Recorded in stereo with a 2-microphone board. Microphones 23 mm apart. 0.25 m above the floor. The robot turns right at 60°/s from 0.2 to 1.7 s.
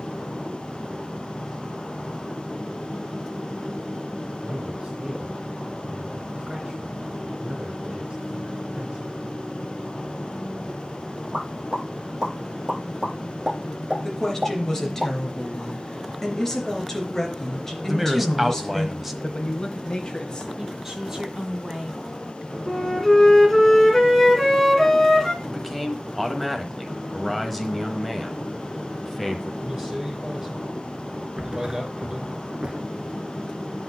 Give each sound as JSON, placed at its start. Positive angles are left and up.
{"t": 4.4, "sound": "a man speaking", "side_deg": -50, "distance_m": 2.5}
{"t": 11.3, "sound": "a pop", "side_deg": -30, "distance_m": 3.0}
{"t": 14.0, "sound": "a woman speaking", "side_deg": 15, "distance_m": 3.5}
{"t": 17.9, "sound": "a man speaking", "side_deg": -10, "distance_m": 1.1}
{"t": 19.2, "sound": "a man speaking", "side_deg": 30, "distance_m": 1.2}
{"t": 20.6, "sound": "a woman speaking", "side_deg": -20, "distance_m": 1.9}
{"t": 22.7, "sound": "a flute", "side_deg": 10, "distance_m": 1.8}
{"t": 25.4, "sound": "a man speaking", "side_deg": 5, "distance_m": 1.2}
{"t": 29.6, "sound": "a man speaking", "side_deg": -25, "distance_m": 6.5}
{"t": 31.4, "sound": "a thud", "side_deg": -45, "distance_m": 1.0}